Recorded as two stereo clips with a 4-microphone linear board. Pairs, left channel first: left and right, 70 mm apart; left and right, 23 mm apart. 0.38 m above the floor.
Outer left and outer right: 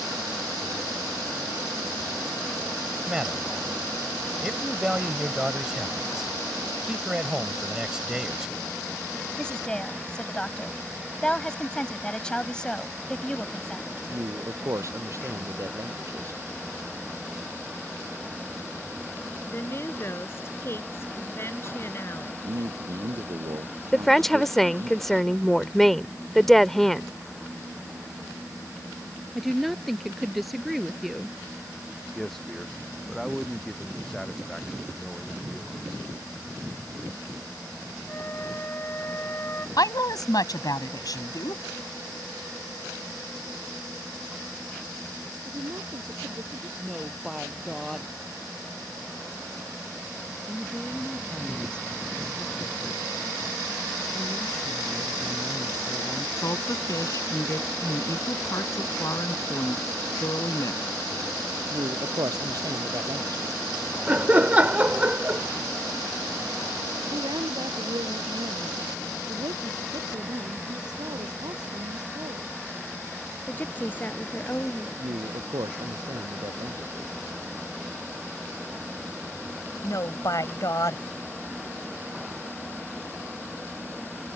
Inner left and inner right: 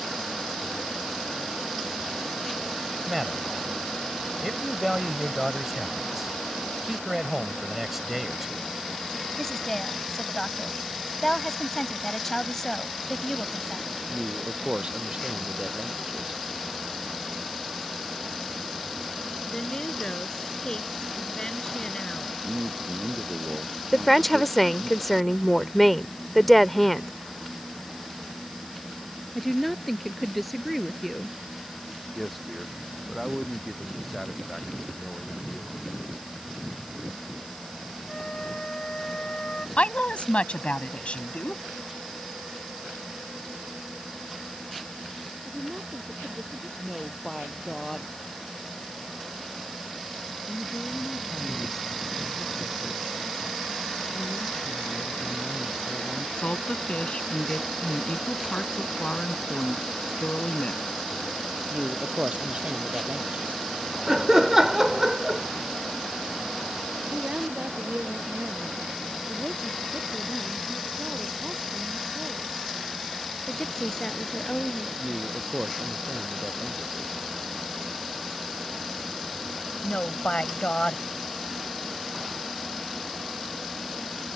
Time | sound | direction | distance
3.1 | a man speaking | 10° right (ahead or behind) | ?
9.4 | a woman speaking | 15° left (ahead or behind) | ?
14.1 | a man speaking | 45° right (ahead or behind) | ?
19.5 | a woman speaking | 35° left (ahead or behind) | ?
22.4 | a man speaking | 55° right (ahead or behind) | ?
23.9 | a woman speaking | 5° left (ahead or behind) | ?
29.4 | a woman speaking | centre (ahead or behind) | ?
32.1 | a man speaking | 5° left (ahead or behind) | ?
38.1 | a flute | 35° left (ahead or behind) | ?
39.8 | a woman speaking | 65° left (ahead or behind) | ?
45.5 | a woman speaking | 50° right (ahead or behind) | ?
46.8 | a woman speaking | centre (ahead or behind) | ?
50.5 | a woman speaking | 15° left (ahead or behind) | ?
56.4 | a woman speaking | 55° left (ahead or behind) | ?
61.7 | a man speaking | 65° right (ahead or behind) | ?
64.1 | laughter | 25° right (ahead or behind) | ?
67.1 | a woman speaking | 75° right (ahead or behind) | ?
73.5 | a woman speaking | 30° left (ahead or behind) | ?
75.0 | a man speaking | 80° right | ?
79.8 | a woman speaking | 60° left (ahead or behind) | ?